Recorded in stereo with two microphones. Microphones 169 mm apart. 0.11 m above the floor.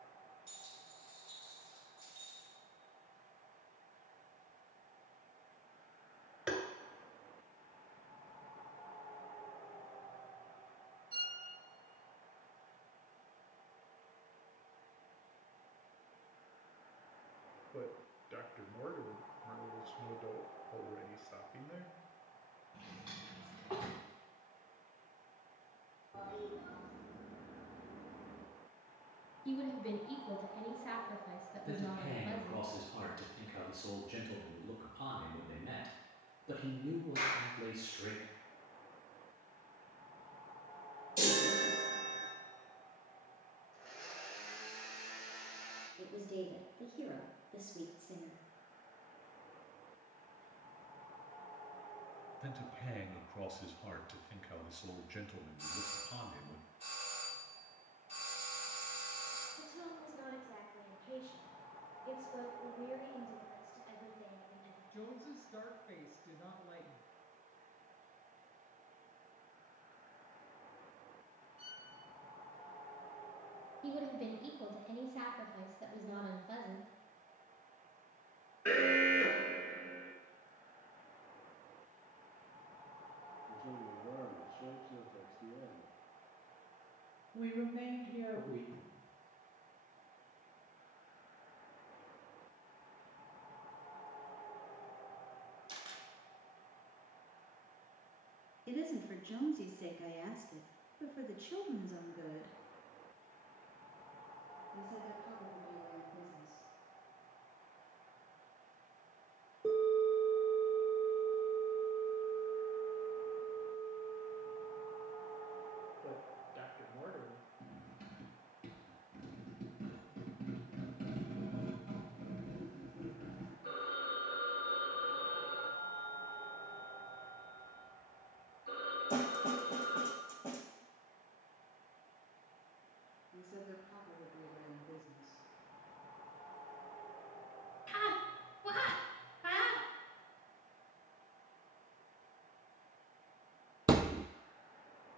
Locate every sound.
0.5 s keys jangling: 30° right (ahead or behind), 3 m
6.5 s tapping: 5° right (ahead or behind), 1.4 m
11.1 s a violin: 65° right (ahead or behind), 0.7 m
17.7 s a man speaking: 5° right (ahead or behind), 1.2 m
22.7 s a drawer: 30° right (ahead or behind), 3 m
26.1 s a toilet flushing: 25° right (ahead or behind), 2.5 m
29.4 s a woman speaking: 5° left (ahead or behind), 2.0 m
31.6 s a man speaking: 65° right (ahead or behind), 3 m
37.1 s a clap: 60° right (ahead or behind), 3 m
41.2 s a chime: 55° right (ahead or behind), 2.5 m
43.7 s a blender: 5° left (ahead or behind), 1.5 m
46.0 s a woman speaking: 35° right (ahead or behind), 2 m
52.4 s a man speaking: centre (ahead or behind), 1.4 m
55.6 s a doorbell: 40° right (ahead or behind), 3 m
59.6 s a woman speaking: 20° right (ahead or behind), 3 m
64.9 s a woman speaking: 10° left (ahead or behind), 1.3 m
71.6 s a violin: 35° right (ahead or behind), 1.0 m
73.8 s a woman speaking: 45° right (ahead or behind), 3 m
78.7 s an alarm: 15° left (ahead or behind), 1.1 m
83.5 s a man speaking: 55° right (ahead or behind), 2.5 m
87.3 s a woman speaking: 35° right (ahead or behind), 2 m
88.7 s a cupboard door: 35° right (ahead or behind), 2.5 m
95.7 s a camera shutter: 30° right (ahead or behind), 1.1 m
98.7 s a woman speaking: 15° right (ahead or behind), 1.2 m
104.7 s a woman speaking: 45° right (ahead or behind), 3 m
109.6 s a bell: 20° right (ahead or behind), 2.5 m
116.0 s a man speaking: 20° right (ahead or behind), 1.9 m
117.6 s cutlery clinking: 55° right (ahead or behind), 1.5 m
123.6 s a phone ringing: 70° right (ahead or behind), 2.5 m
129.1 s a snare drum: 10° left (ahead or behind), 1.1 m
133.3 s a woman speaking: 20° right (ahead or behind), 1.4 m
137.9 s a scream: 10° left (ahead or behind), 1.1 m
143.9 s a thud: 25° right (ahead or behind), 0.5 m